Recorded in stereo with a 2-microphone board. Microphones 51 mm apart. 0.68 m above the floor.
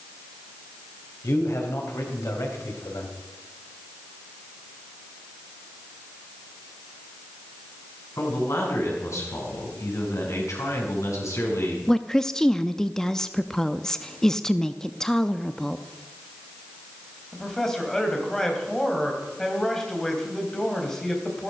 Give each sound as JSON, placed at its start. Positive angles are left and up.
{"t": 1.2, "sound": "a man speaking", "side_deg": 80, "distance_m": 3.5}
{"t": 8.2, "sound": "a man speaking", "side_deg": 75, "distance_m": 5.0}
{"t": 11.9, "sound": "a woman speaking", "side_deg": 10, "distance_m": 0.6}
{"t": 17.3, "sound": "a man speaking", "side_deg": 10, "distance_m": 3.5}